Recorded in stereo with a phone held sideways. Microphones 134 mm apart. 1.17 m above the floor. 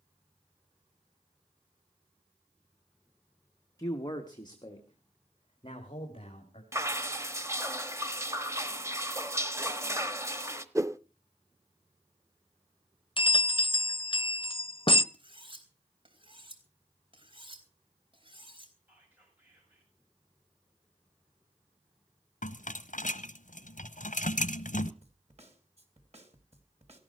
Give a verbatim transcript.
Few words he spake. Now hold thou, or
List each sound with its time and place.
3.8 s a man speaking: 25° left (ahead or behind), 1.4 m; by 6.6 s 45° left (ahead or behind), 3 m
6.7 s dripping: 20° right (ahead or behind), 1.0 m
10.8 s a whoosh: 20° right (ahead or behind), 0.5 m
13.2 s a bell: 40° left (ahead or behind), 0.6 m
15.1 s cutlery clinking: 40° right (ahead or behind), 4 m
18.9 s whispering: 15° right (ahead or behind), 8.5 m
22.4 s a rattle: 70° left (ahead or behind), 0.8 m
25.0 s a snare drum: 50° right (ahead or behind), 2.5 m